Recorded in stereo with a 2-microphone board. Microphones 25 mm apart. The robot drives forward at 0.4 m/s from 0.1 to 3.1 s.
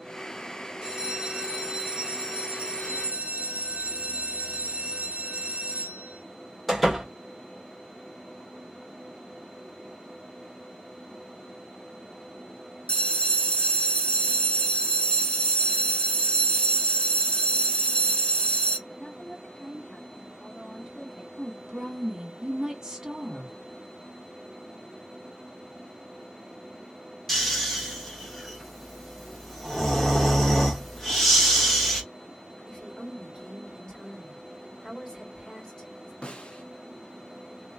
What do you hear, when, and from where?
0.8 s a bell: 35° right (ahead or behind), 1.6 m; by 6.2 s 45° right (ahead or behind), 1.2 m
6.7 s a door slam: centre (ahead or behind), 1.1 m
12.9 s a bell: 60° left (ahead or behind), 0.8 m
18.9 s a woman speaking: 40° left (ahead or behind), 1.6 m
21.4 s a woman speaking: 20° right (ahead or behind), 1.4 m
27.3 s snoring: 10° left (ahead or behind), 0.8 m
32.7 s a woman speaking: 25° left (ahead or behind), 1.7 m
36.2 s a snare drum: 45° left (ahead or behind), 0.6 m